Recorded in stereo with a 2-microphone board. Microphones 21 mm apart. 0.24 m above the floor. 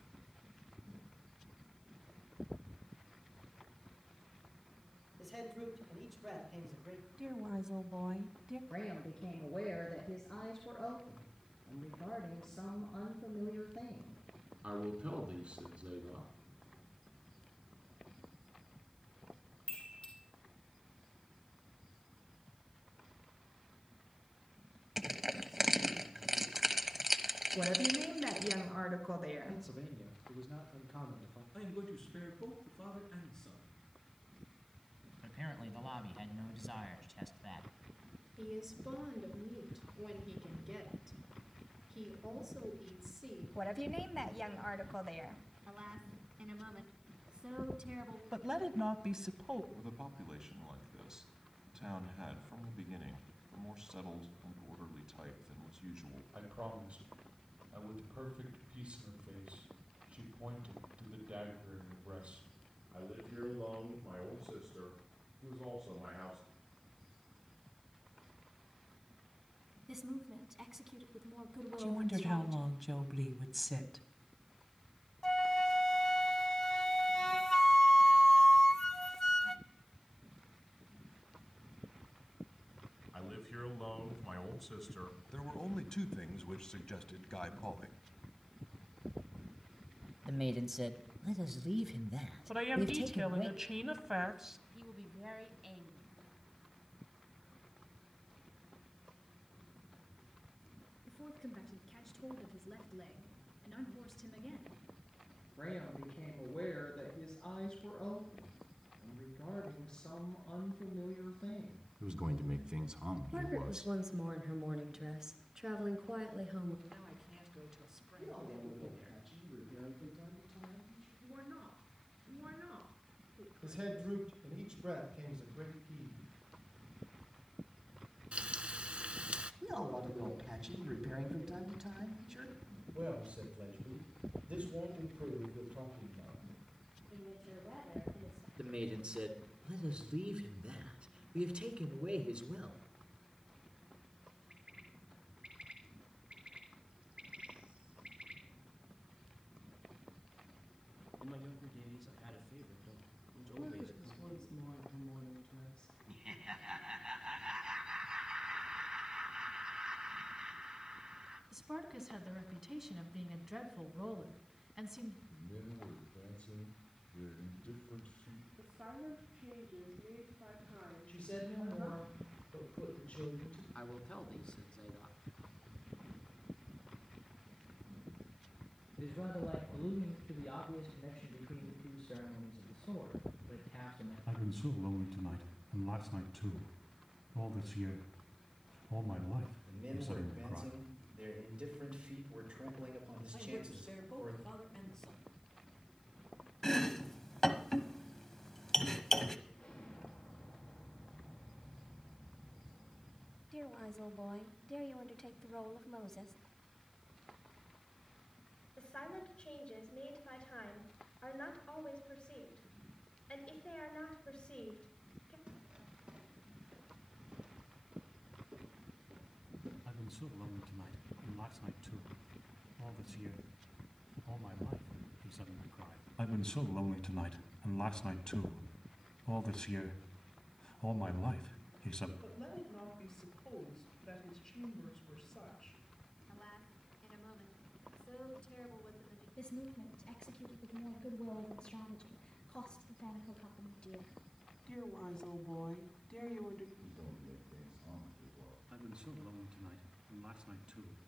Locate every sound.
5.2 s a man speaking: centre (ahead or behind), 7 m
7.2 s a woman speaking: 35° right (ahead or behind), 1.3 m
8.7 s a woman speaking: 30° left (ahead or behind), 3 m
14.6 s a man speaking: 80° right, 6 m
19.7 s a chime: 65° left (ahead or behind), 3.5 m
25.0 s crushing: 20° right (ahead or behind), 1.1 m
27.6 s a woman speaking: 15° right (ahead or behind), 3 m
29.4 s a man speaking: 5° left (ahead or behind), 5.5 m
31.5 s a man speaking: 30° left (ahead or behind), 3 m
35.2 s a man speaking: centre (ahead or behind), 1.7 m
38.4 s a woman speaking: 15° right (ahead or behind), 4.5 m
43.5 s a woman speaking: 5° left (ahead or behind), 1.0 m
45.7 s a woman speaking: 55° right (ahead or behind), 2 m
48.3 s a woman speaking: 35° right (ahead or behind), 1.2 m
49.7 s a man speaking: 30° right (ahead or behind), 1.6 m
56.3 s a man speaking: 80° right, 6 m
62.9 s a man speaking: 25° right (ahead or behind), 7 m
69.9 s a woman speaking: 20° right (ahead or behind), 2 m
71.8 s a woman speaking: centre (ahead or behind), 1.5 m
75.2 s a flute: 25° left (ahead or behind), 0.8 m
83.1 s a man speaking: 5° left (ahead or behind), 1.4 m
85.3 s a man speaking: 30° left (ahead or behind), 1.0 m
90.2 s a man speaking: 20° right (ahead or behind), 0.9 m
92.5 s a woman speaking: 20° right (ahead or behind), 1.1 m
94.7 s a woman speaking: 15° right (ahead or behind), 1.8 m
101.1 s a woman speaking: 15° left (ahead or behind), 3 m
105.6 s a woman speaking: 55° left (ahead or behind), 3.5 m
112.0 s a man speaking: 50° right (ahead or behind), 1.8 m
113.3 s a woman speaking: 30° right (ahead or behind), 3 m
116.9 s a woman speaking: 20° right (ahead or behind), 3.5 m
118.2 s a man speaking: 5° right (ahead or behind), 6 m
121.2 s a woman speaking: 70° right (ahead or behind), 4.5 m
123.6 s a man speaking: 40° right (ahead or behind), 7 m
128.3 s frying: 80° right, 0.5 m
129.6 s a man speaking: 30° right (ahead or behind), 1.8 m
132.9 s a man speaking: 75° right (ahead or behind), 7 m
137.1 s a woman speaking: centre (ahead or behind), 5.5 m
138.6 s a man speaking: 60° right (ahead or behind), 2.5 m
144.5 s a bird: 85° right, 2 m
151.2 s a man speaking: 5° left (ahead or behind), 3.5 m
153.6 s a woman speaking: 50° left (ahead or behind), 1.9 m
156.1 s laughter: 45° right (ahead or behind), 1.5 m
161.5 s a woman speaking: 20° right (ahead or behind), 2.0 m
165.3 s a man speaking: 75° left (ahead or behind), 7.5 m
168.6 s a woman speaking: 70° right (ahead or behind), 3.5 m
171.1 s a woman speaking: 80° left, 7 m
173.8 s a man speaking: 55° left (ahead or behind), 1.9 m
179.0 s a man speaking: 50° left (ahead or behind), 3.5 m
184.3 s a man speaking: 5° left (ahead or behind), 1.5 m
189.7 s a man speaking: 60° right (ahead or behind), 6.5 m
193.3 s a man speaking: 30° left (ahead or behind), 4.5 m
196.6 s chopping: 20° left (ahead or behind), 1.0 m
199.6 s an explosion: 80° left, 5 m
203.5 s a woman speaking: 20° left (ahead or behind), 1.0 m
208.8 s a woman speaking: 65° left (ahead or behind), 3 m
215.5 s footsteps: 55° right (ahead or behind), 6 m; by 219.8 s 75° right (ahead or behind), 3 m
219.8 s a man speaking: 15° right (ahead or behind), 1.6 m
226.2 s a man speaking: 35° left (ahead or behind), 1.3 m
232.2 s a woman speaking: 30° left (ahead or behind), 6 m
236.3 s a woman speaking: 60° left (ahead or behind), 3 m
239.4 s a woman speaking: 60° left (ahead or behind), 4 m
244.7 s a woman speaking: 40° left (ahead or behind), 1.7 m
246.8 s a man speaking: 55° right (ahead or behind), 6 m
248.7 s a man speaking: 60° right (ahead or behind), 2.5 m